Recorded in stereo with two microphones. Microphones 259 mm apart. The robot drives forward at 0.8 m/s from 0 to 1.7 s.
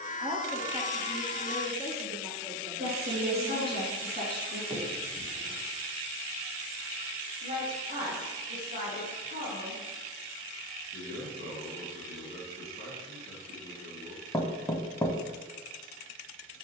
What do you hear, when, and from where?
0.2 s a woman speaking: 25° right (ahead or behind), 1.1 m; by 3.8 s 15° right (ahead or behind), 1.8 m
2.8 s a woman speaking: 40° right (ahead or behind), 2.5 m
4.7 s a finger snap: 20° right (ahead or behind), 1.8 m
7.4 s a woman speaking: 40° right (ahead or behind), 1.7 m
10.9 s a man speaking: 40° right (ahead or behind), 2.5 m
14.3 s knocking: 10° left (ahead or behind), 0.7 m